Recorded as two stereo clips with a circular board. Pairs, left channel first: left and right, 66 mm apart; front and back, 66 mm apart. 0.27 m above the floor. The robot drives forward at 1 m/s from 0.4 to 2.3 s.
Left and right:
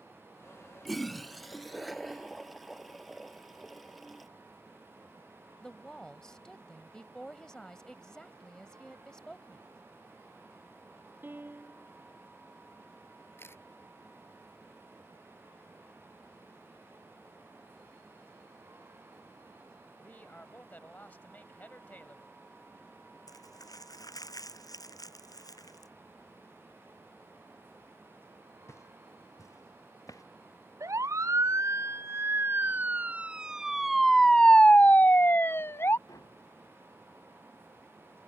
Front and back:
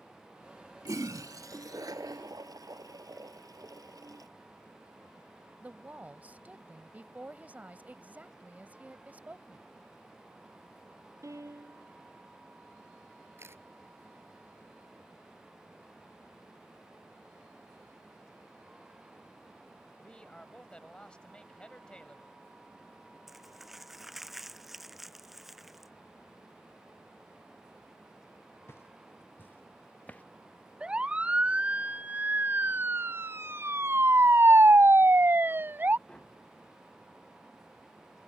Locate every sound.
0.8 s a toilet flushing: 175° left; by 4.3 s straight behind
5.6 s a woman speaking: 155° left
11.2 s a piano: 145° right
13.4 s a camera shutter: 135° left
20.0 s a man speaking: 60° left
23.3 s crumpling: 95° left
28.7 s footsteps: 50° left; by 30.2 s 70° left
30.8 s a siren: 110° right; by 36.0 s 130° left
36.1 s tapping: 80° left